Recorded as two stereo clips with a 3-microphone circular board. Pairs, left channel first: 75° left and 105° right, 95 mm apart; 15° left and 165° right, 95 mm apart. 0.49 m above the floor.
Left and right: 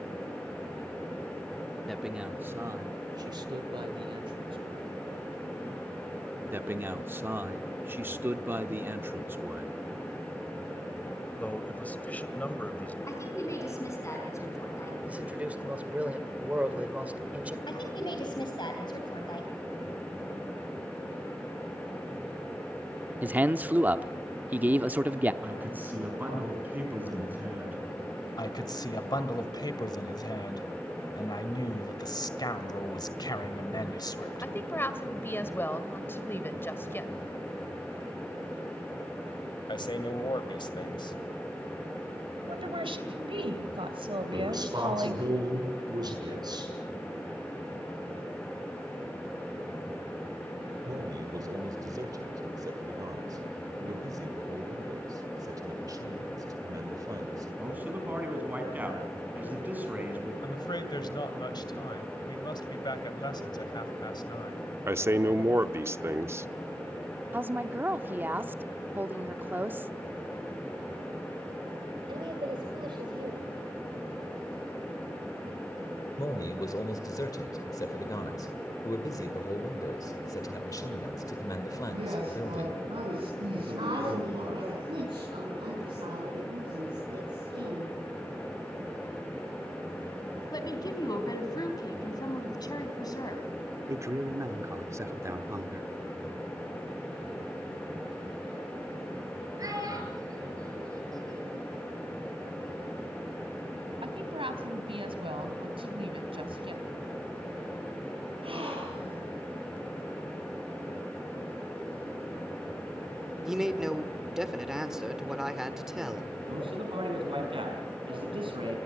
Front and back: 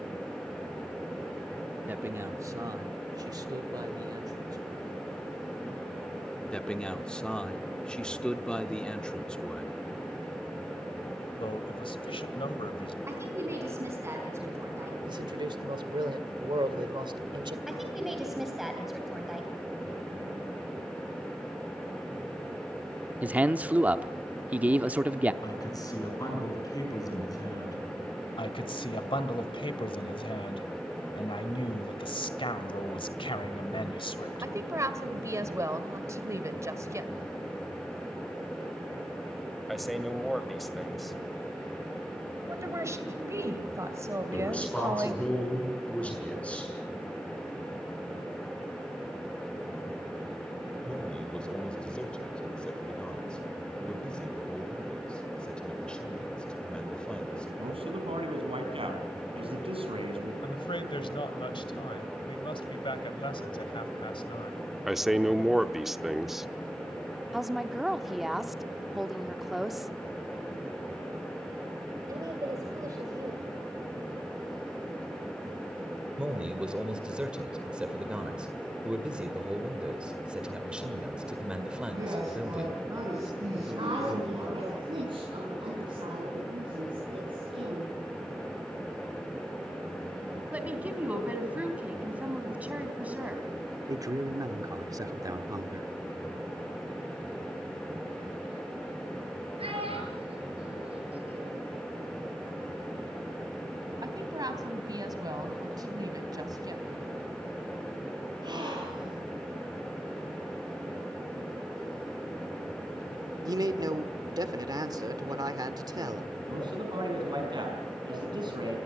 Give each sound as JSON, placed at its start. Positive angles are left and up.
{"t": 1.9, "sound": "a man speaking", "azimuth_deg": 155, "distance_m": 0.7}
{"t": 6.5, "sound": "a man speaking", "azimuth_deg": -60, "distance_m": 0.9}
{"t": 11.4, "sound": "a man speaking", "azimuth_deg": 0, "distance_m": 1.8}
{"t": 13.1, "sound": "a woman speaking", "azimuth_deg": 135, "distance_m": 4.5}
{"t": 15.1, "sound": "a man speaking", "azimuth_deg": -175, "distance_m": 1.9}
{"t": 17.7, "sound": "a woman speaking", "azimuth_deg": 110, "distance_m": 3.0}
{"t": 23.2, "sound": "a man speaking", "azimuth_deg": -125, "distance_m": 0.7}
{"t": 25.4, "sound": "a man speaking", "azimuth_deg": -35, "distance_m": 6.5}
{"t": 28.4, "sound": "a man speaking", "azimuth_deg": 35, "distance_m": 1.8}
{"t": 34.4, "sound": "a woman speaking", "azimuth_deg": 140, "distance_m": 1.8}
{"t": 39.7, "sound": "a man speaking", "azimuth_deg": 105, "distance_m": 2.0}
{"t": 42.5, "sound": "a woman speaking", "azimuth_deg": -110, "distance_m": 3.0}
{"t": 44.3, "sound": "a man speaking", "azimuth_deg": -60, "distance_m": 7.5}
{"t": 50.9, "sound": "a man speaking", "azimuth_deg": -65, "distance_m": 1.7}
{"t": 57.6, "sound": "a man speaking", "azimuth_deg": -175, "distance_m": 5.0}
{"t": 60.4, "sound": "a man speaking", "azimuth_deg": 35, "distance_m": 2.5}
{"t": 64.9, "sound": "a man speaking", "azimuth_deg": -80, "distance_m": 0.7}
{"t": 67.3, "sound": "a woman speaking", "azimuth_deg": -80, "distance_m": 0.7}
{"t": 72.1, "sound": "a woman speaking", "azimuth_deg": -125, "distance_m": 2.5}
{"t": 76.2, "sound": "a man speaking", "azimuth_deg": 115, "distance_m": 1.8}
{"t": 81.9, "sound": "a man speaking", "azimuth_deg": -110, "distance_m": 6.0}
{"t": 83.8, "sound": "a woman speaking", "azimuth_deg": -130, "distance_m": 6.0}
{"t": 90.5, "sound": "a woman speaking", "azimuth_deg": 120, "distance_m": 3.5}
{"t": 93.9, "sound": "a man speaking", "azimuth_deg": -145, "distance_m": 0.9}
{"t": 99.6, "sound": "a child speaking", "azimuth_deg": -155, "distance_m": 6.0}
{"t": 104.0, "sound": "a woman speaking", "azimuth_deg": -120, "distance_m": 3.5}
{"t": 108.4, "sound": "a gasp", "azimuth_deg": -125, "distance_m": 5.5}
{"t": 113.5, "sound": "a man speaking", "azimuth_deg": 175, "distance_m": 1.6}
{"t": 116.5, "sound": "a man speaking", "azimuth_deg": -125, "distance_m": 6.0}